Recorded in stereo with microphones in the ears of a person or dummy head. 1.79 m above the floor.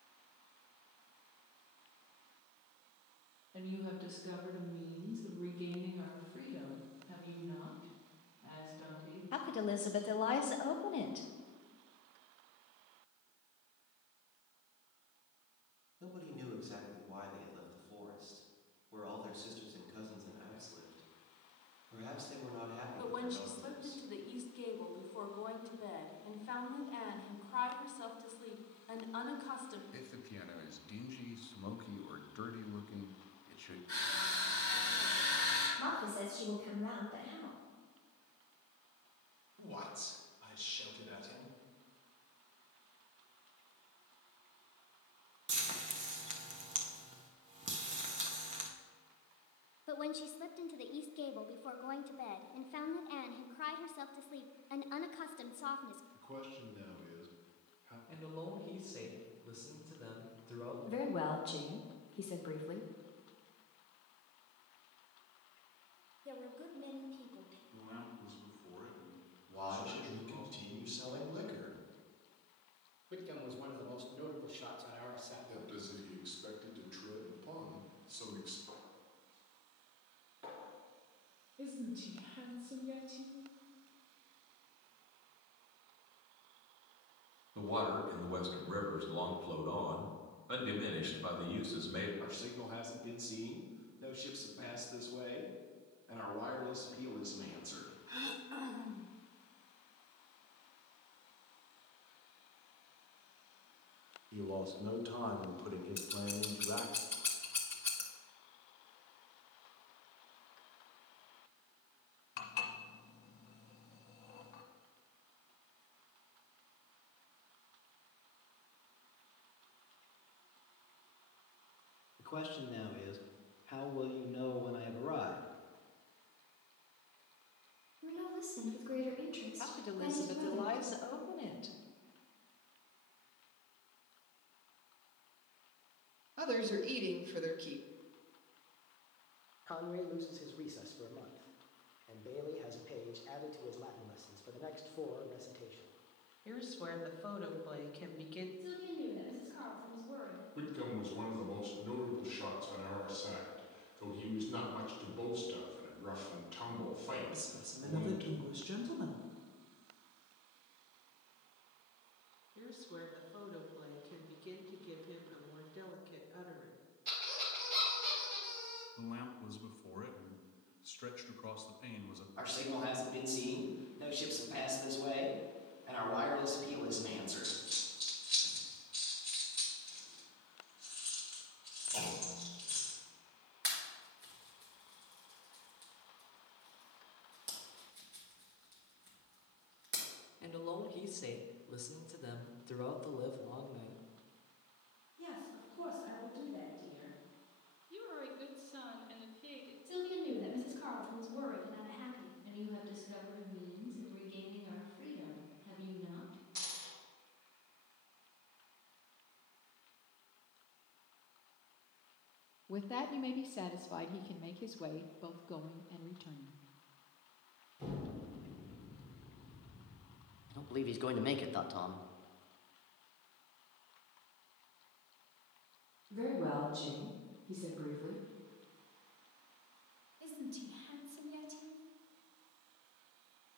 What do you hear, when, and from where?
3.5 s a woman speaking: 30° right (ahead or behind), 0.7 m; by 9.2 s 80° right, 3 m
9.3 s a woman speaking: 30° left (ahead or behind), 0.5 m
16.0 s a man speaking: 40° right (ahead or behind), 3 m
23.0 s a woman speaking: 55° left (ahead or behind), 1.1 m
29.9 s a man speaking: 60° left (ahead or behind), 0.8 m
33.9 s crushing: 55° right (ahead or behind), 2.5 m
35.8 s a woman speaking: 80° right, 1.4 m
39.6 s a man speaking: 55° right (ahead or behind), 1.9 m
45.5 s frying: 35° right (ahead or behind), 0.6 m
49.9 s a woman speaking: 50° left (ahead or behind), 0.7 m
56.1 s a man speaking: 40° right (ahead or behind), 1.7 m
58.1 s a man speaking: 15° right (ahead or behind), 1.2 m
60.9 s a woman speaking: 25° left (ahead or behind), 0.7 m
66.2 s a woman speaking: 40° right (ahead or behind), 1.2 m
67.7 s a man speaking: 75° right (ahead or behind), 3 m
69.5 s a man speaking: 55° right (ahead or behind), 2 m
73.1 s a man speaking: 60° right (ahead or behind), 1.8 m
75.5 s a man speaking: 55° right (ahead or behind), 2.5 m
78.7 s a clink: 25° right (ahead or behind), 2.5 m
81.6 s a woman speaking: 50° right (ahead or behind), 1.4 m
87.5 s a man speaking: 55° right (ahead or behind), 1.4 m
92.2 s a man speaking: 80° right, 2.5 m
98.1 s throat clearing: 20° right (ahead or behind), 0.5 m
104.3 s a man speaking: 90° right, 1.1 m
106.0 s scissors: 10° left (ahead or behind), 0.8 m
112.4 s dishes clattering: 55° left (ahead or behind), 1.3 m
122.2 s a man speaking: 40° left (ahead or behind), 0.6 m
128.0 s a woman speaking: 40° right (ahead or behind), 0.9 m
129.6 s a woman speaking: 30° left (ahead or behind), 0.7 m
136.4 s a woman speaking: 45° right (ahead or behind), 0.8 m
139.7 s a man speaking: 15° left (ahead or behind), 0.7 m
146.4 s a woman speaking: 5° left (ahead or behind), 1.0 m
148.6 s a woman speaking: 35° right (ahead or behind), 1.6 m
150.6 s a man speaking: 45° right (ahead or behind), 2 m
157.3 s a woman speaking: 55° right (ahead or behind), 0.6 m
162.6 s a woman speaking: 55° right (ahead or behind), 1.3 m
167.1 s a squeak: 50° right (ahead or behind), 3 m
169.0 s a man speaking: 50° left (ahead or behind), 0.8 m
172.4 s a man speaking: 55° right (ahead or behind), 2.5 m
177.4 s a dropped coin: 20° right (ahead or behind), 1.6 m
181.9 s a clunk: 45° right (ahead or behind), 2 m
183.6 s a pop: 50° right (ahead or behind), 1.5 m
190.4 s a man speaking: 60° left (ahead or behind), 0.9 m
195.2 s a woman speaking: 65° right (ahead or behind), 1.9 m
197.9 s a woman speaking: 40° right (ahead or behind), 1.5 m
199.8 s a woman speaking: 40° right (ahead or behind), 3.5 m
202.4 s a woman speaking: 30° right (ahead or behind), 3 m
206.6 s a dropped coin: 40° right (ahead or behind), 1.5 m
212.7 s a woman speaking: 20° left (ahead or behind), 0.5 m
217.8 s an explosion: 25° right (ahead or behind), 2 m
220.5 s a man speaking: 55° left (ahead or behind), 0.7 m
226.1 s a woman speaking: 80° right, 2 m
230.2 s a woman speaking: 65° right (ahead or behind), 1.5 m